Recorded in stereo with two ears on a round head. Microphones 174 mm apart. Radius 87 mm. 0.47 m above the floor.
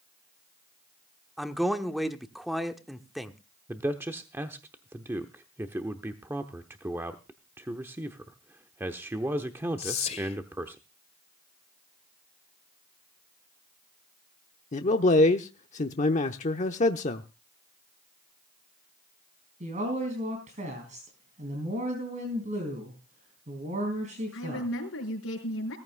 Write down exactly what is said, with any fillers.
I'm going away to be quiet and think. The Duchess asked the Duke if it would be proper to go out to receive her, as she was a countess See. and a person. It will blaze, since my master has said so. She always walked fast, and the more the wind blew, the warmer she felt. I remember you gave me a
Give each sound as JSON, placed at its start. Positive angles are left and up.
{"t": 1.4, "sound": "a man speaking", "side_deg": 0, "distance_m": 1.0}
{"t": 3.7, "sound": "a man speaking", "side_deg": -10, "distance_m": 0.8}
{"t": 9.8, "sound": "whispering", "side_deg": 35, "distance_m": 1.7}
{"t": 14.7, "sound": "a man speaking", "side_deg": 40, "distance_m": 0.8}
{"t": 19.6, "sound": "a woman speaking", "side_deg": -40, "distance_m": 4.0}
{"t": 24.3, "sound": "a woman speaking", "side_deg": 80, "distance_m": 4.5}